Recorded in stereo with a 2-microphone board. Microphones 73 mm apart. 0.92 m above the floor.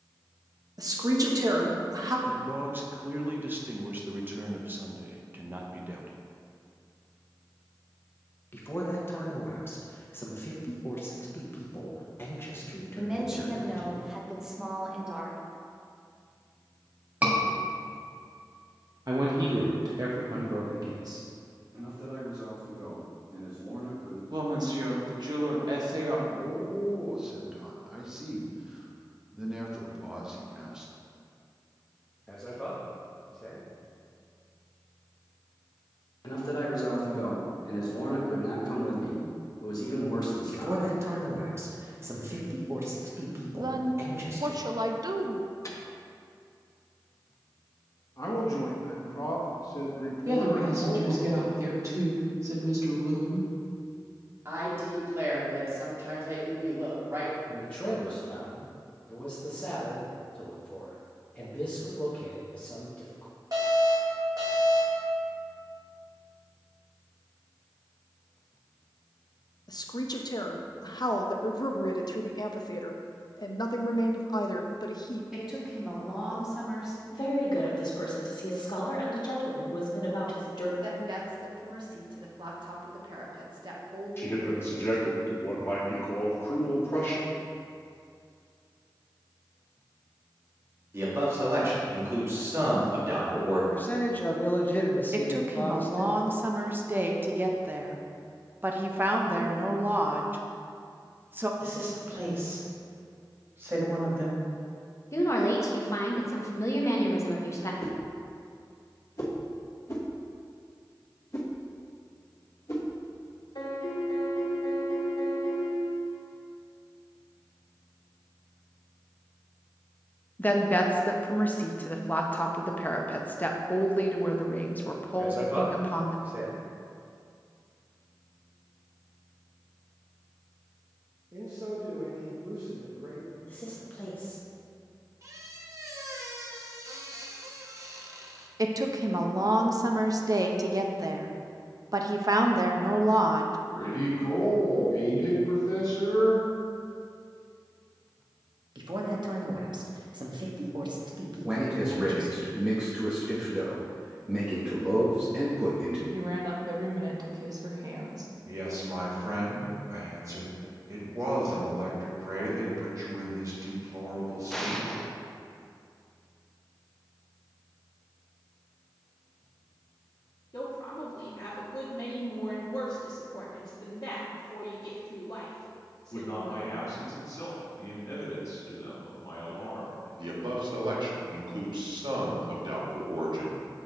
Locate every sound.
0.8 s a woman speaking: 50° right (ahead or behind), 0.9 m
2.3 s a man speaking: 25° right (ahead or behind), 0.7 m
8.5 s a man speaking: 30° left (ahead or behind), 1.0 m
12.9 s a woman speaking: 5° right (ahead or behind), 0.9 m
17.2 s a scream: 20° right (ahead or behind), 1.5 m
19.1 s a man speaking: 55° right (ahead or behind), 0.6 m
21.7 s a man speaking: 55° right (ahead or behind), 1.7 m
24.3 s a woman speaking: 65° right (ahead or behind), 1.2 m
26.3 s a man speaking: 10° right (ahead or behind), 1.1 m
32.3 s a man speaking: 5° left (ahead or behind), 0.8 m
36.2 s a man speaking: 60° left (ahead or behind), 1.5 m
40.5 s a man speaking: 35° right (ahead or behind), 1.0 m
43.5 s a woman speaking: 55° right (ahead or behind), 0.5 m
45.6 s a microwave: 45° left (ahead or behind), 0.7 m
48.2 s a man speaking: 50° left (ahead or behind), 1.1 m
50.2 s a woman speaking: 45° right (ahead or behind), 1.7 m
54.5 s a woman speaking: 40° right (ahead or behind), 1.9 m
57.5 s a man speaking: 20° left (ahead or behind), 0.9 m
63.5 s an alarm: 55° right (ahead or behind), 1.8 m
69.7 s a woman speaking: 60° left (ahead or behind), 0.6 m
75.3 s a woman speaking: 5° right (ahead or behind), 1.1 m
77.1 s a woman speaking: 75° left (ahead or behind), 1.3 m
80.8 s a woman speaking: 75° right (ahead or behind), 1.3 m
84.2 s a man speaking: 30° left (ahead or behind), 2.0 m
90.9 s a man speaking: 35° right (ahead or behind), 1.6 m
93.7 s a man speaking: 25° left (ahead or behind), 0.6 m
95.1 s a woman speaking: 25° right (ahead or behind), 0.6 m
101.6 s a woman speaking: 30° right (ahead or behind), 1.5 m
105.1 s a woman speaking: 40° left (ahead or behind), 0.9 m
107.8 s a whoosh: 40° left (ahead or behind), 1.3 m
113.5 s a piano: 65° left (ahead or behind), 1.1 m
120.4 s a woman speaking: 25° left (ahead or behind), 0.6 m
125.2 s a man speaking: 25° right (ahead or behind), 1.3 m
131.3 s a man speaking: 50° right (ahead or behind), 1.2 m
133.5 s a woman speaking: 20° left (ahead or behind), 1.1 m
135.2 s a squeak: 40° right (ahead or behind), 0.7 m
138.6 s a woman speaking: 50° right (ahead or behind), 0.5 m
143.7 s a man speaking: 55° left (ahead or behind), 1.8 m
148.8 s a man speaking: 75° right (ahead or behind), 1.0 m
151.4 s a man speaking: 20° right (ahead or behind), 0.9 m
156.1 s a woman speaking: 55° right (ahead or behind), 1.1 m
158.4 s a man speaking: 45° right (ahead or behind), 1.8 m
164.5 s an explosion: 5° left (ahead or behind), 0.6 m
170.5 s a woman speaking: 60° left (ahead or behind), 1.2 m
176.1 s a man speaking: 45° left (ahead or behind), 2 m
180.2 s a man speaking: 75° right (ahead or behind), 1.2 m